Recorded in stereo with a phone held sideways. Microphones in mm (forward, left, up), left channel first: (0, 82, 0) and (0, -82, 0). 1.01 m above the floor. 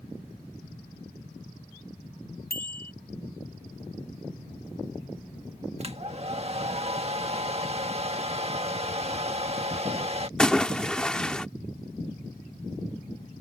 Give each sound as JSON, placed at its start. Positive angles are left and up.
{"t": 2.5, "sound": "a bicycle bell", "side_deg": 70}
{"t": 5.8, "sound": "a hair dryer", "side_deg": -40}
{"t": 10.4, "sound": "a splash", "side_deg": 5}